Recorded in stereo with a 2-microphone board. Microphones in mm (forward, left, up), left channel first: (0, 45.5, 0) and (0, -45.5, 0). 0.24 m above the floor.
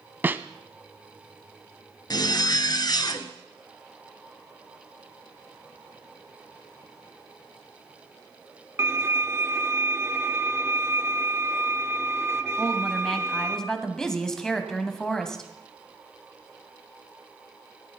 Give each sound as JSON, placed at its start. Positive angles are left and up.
{"t": 0.2, "sound": "a snare drum", "side_deg": -25, "distance_m": 0.6}
{"t": 2.1, "sound": "a zipper", "side_deg": 50, "distance_m": 0.9}
{"t": 8.8, "sound": "a violin", "side_deg": -30, "distance_m": 0.9}
{"t": 12.6, "sound": "a woman speaking", "side_deg": 5, "distance_m": 1.8}